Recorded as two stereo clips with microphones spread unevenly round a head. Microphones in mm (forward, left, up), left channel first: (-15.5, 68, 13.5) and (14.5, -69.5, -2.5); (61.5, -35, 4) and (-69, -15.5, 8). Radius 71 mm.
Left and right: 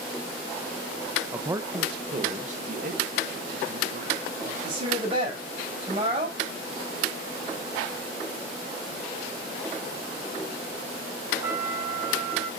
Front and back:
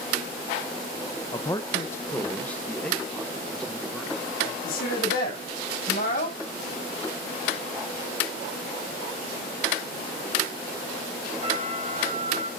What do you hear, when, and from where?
1.3 s a man speaking: 20° right, 0.5 m; by 4.5 s 100° right, 1.8 m
4.6 s a woman speaking: 20° right, 6 m
11.4 s a trumpet: 150° right, 2 m